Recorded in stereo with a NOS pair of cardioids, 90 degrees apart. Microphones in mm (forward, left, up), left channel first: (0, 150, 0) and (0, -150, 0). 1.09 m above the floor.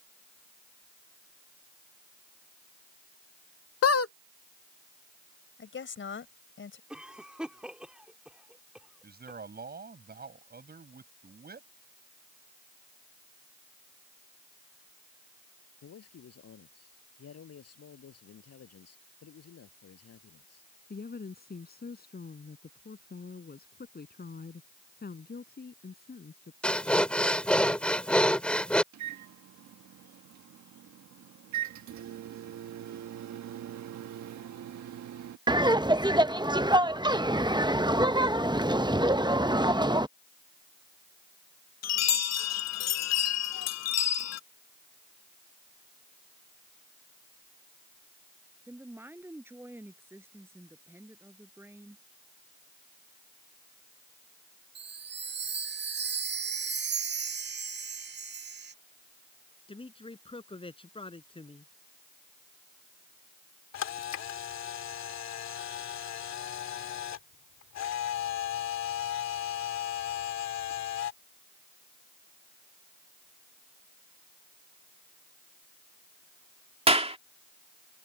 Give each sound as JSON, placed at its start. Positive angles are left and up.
{"t": 3.8, "sound": "a squeak", "azimuth_deg": 55}
{"t": 5.6, "sound": "a woman speaking", "azimuth_deg": 40}
{"t": 6.9, "sound": "a cough", "azimuth_deg": -5}
{"t": 9.0, "sound": "a man speaking", "azimuth_deg": -30}
{"t": 15.8, "sound": "a man speaking", "azimuth_deg": 55}
{"t": 20.9, "sound": "a woman speaking", "azimuth_deg": 30}
{"t": 26.6, "sound": "breathing", "azimuth_deg": 5}
{"t": 28.9, "sound": "a microwave", "azimuth_deg": -65}
{"t": 35.5, "sound": "laughter", "azimuth_deg": -15}
{"t": 41.8, "sound": "a chime", "azimuth_deg": 60}
{"t": 48.7, "sound": "a woman speaking", "azimuth_deg": -5}
{"t": 54.8, "sound": "a chime", "azimuth_deg": -35}
{"t": 59.7, "sound": "a man speaking", "azimuth_deg": 20}
{"t": 63.7, "sound": "a camera shutter", "azimuth_deg": 65}
{"t": 76.9, "sound": "a clap", "azimuth_deg": -20}